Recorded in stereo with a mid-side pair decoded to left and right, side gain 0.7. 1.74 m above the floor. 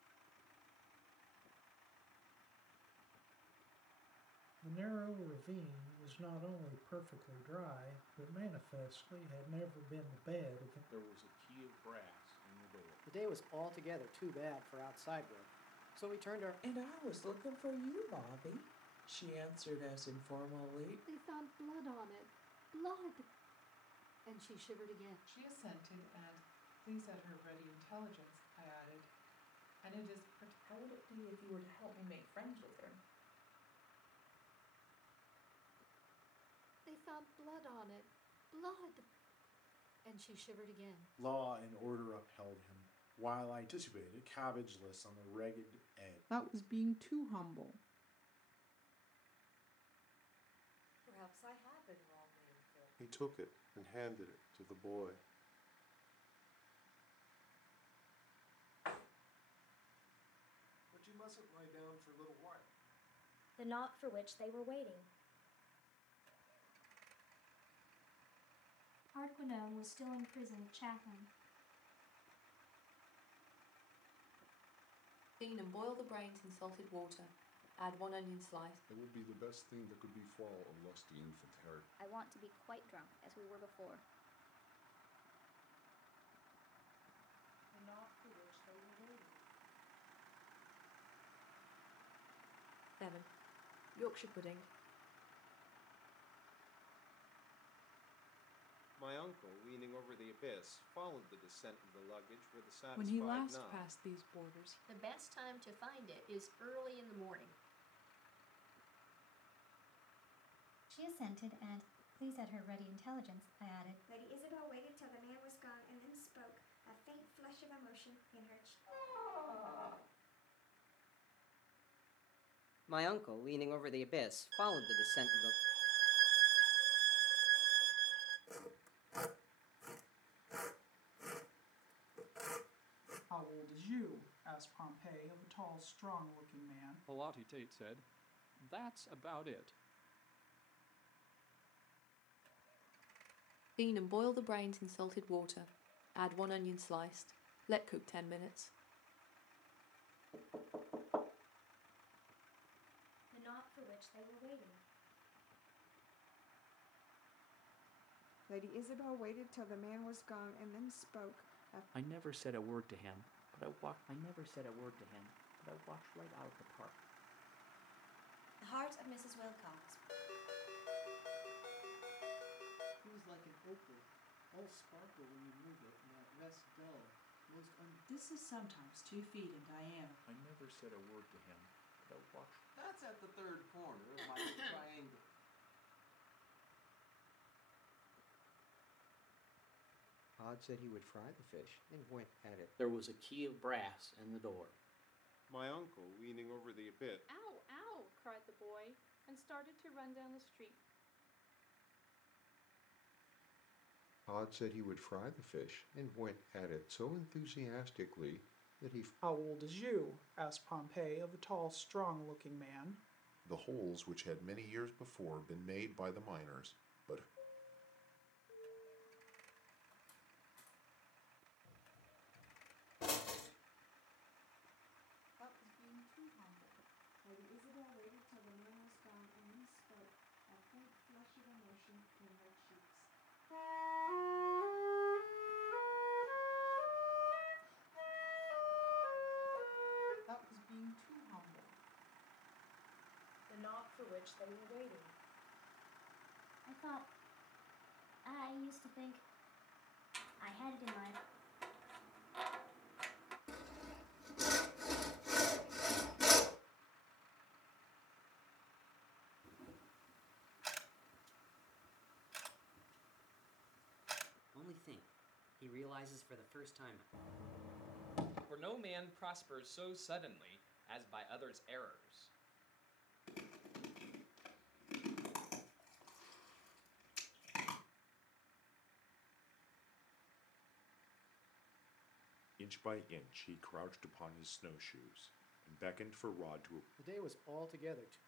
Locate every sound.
4.6 s a man speaking: 15° right, 1.6 m
10.9 s a man speaking: 30° left, 1.0 m
13.1 s a man speaking: 15° left, 0.9 m
16.6 s a woman speaking: 15° left, 1.5 m
21.1 s a woman speaking: 10° right, 0.7 m
25.3 s a woman speaking: 70° left, 2.5 m
30.6 s a woman speaking: 65° left, 2.5 m
36.9 s a woman speaking: 15° right, 1.0 m
41.2 s a man speaking: 25° left, 1.3 m
46.3 s a woman speaking: straight ahead, 0.5 m
51.1 s a woman speaking: 60° left, 2.5 m
53.0 s a man speaking: 5° left, 0.9 m
58.9 s a door slam: 70° left, 3 m
60.9 s a man speaking: 60° left, 1.9 m
63.6 s a woman speaking: 45° left, 1.3 m
69.1 s a woman speaking: 55° left, 2 m
75.4 s a woman speaking: 60° left, 2.5 m
78.9 s a man speaking: 65° left, 1.0 m
82.0 s a woman speaking: 15° left, 0.8 m
87.7 s a woman speaking: 60° left, 2.5 m
93.0 s a woman speaking: 60° left, 1.0 m
99.0 s a man speaking: 30° left, 0.9 m
103.0 s a woman speaking: 60° left, 0.6 m
104.9 s a woman speaking: 25° right, 1.0 m
110.9 s a woman speaking: 50° left, 1.9 m
114.1 s a woman speaking: 65° left, 3 m
118.9 s a squeak: 65° left, 2.5 m
122.9 s a man speaking: 45° left, 0.6 m
124.5 s a violin: 70° right, 0.5 m
128.5 s sawing: 10° left, 0.9 m
133.3 s a woman speaking: 50° left, 2 m
137.1 s a man speaking: 10° right, 0.5 m
143.8 s a woman speaking: 70° left, 0.6 m
150.3 s knocking: 5° left, 1.6 m
153.3 s a woman speaking: 70° left, 3 m
158.5 s a woman speaking: 55° left, 0.5 m
161.9 s a man speaking: 40° right, 0.5 m
164.1 s a man speaking: 20° left, 0.8 m
168.6 s a woman speaking: 65° left, 2.0 m
170.1 s a ringtone: 70° left, 2.0 m
173.0 s a man speaking: 65° left, 3 m
178.1 s a woman speaking: 70° left, 3 m
180.3 s a man speaking: 35° left, 1.1 m
182.8 s a woman speaking: 65° left, 3 m
184.2 s throat clearing: 55° left, 2 m
190.4 s a man speaking: 65° left, 0.6 m
192.8 s a man speaking: 5° left, 1.1 m
195.5 s a man speaking: 25° left, 0.8 m
197.3 s a woman speaking: 15° left, 1.3 m
204.3 s a man speaking: 50° left, 0.8 m
209.2 s a woman speaking: 15° right, 0.9 m
213.4 s a man speaking: 30° right, 0.8 m
217.4 s a chime: 70° left, 3 m
221.7 s a pop: 60° left, 2 m
225.4 s a woman speaking: 55° left, 1.7 m
227.2 s a woman speaking: 65° left, 3 m
233.5 s a flute: 65° left, 2.5 m
240.3 s a woman speaking: 70° left, 2.5 m
243.5 s a woman speaking: 60° left, 2.5 m
246.7 s a woman speaking: 65° left, 2.5 m
250.1 s scissors: 10° right, 0.5 m
253.5 s sawing: 20° left, 1.2 m
259.4 s a camera shutter: 15° right, 1.3 m
264.5 s a man speaking: 20° right, 1.4 m
267.1 s knocking: 50° left, 1.8 m
268.5 s a man speaking: 20° right, 1.1 m
273.3 s chewing: 65° left, 2.5 m
282.6 s a man speaking: 40° left, 0.7 m
287.0 s a man speaking: straight ahead, 0.7 m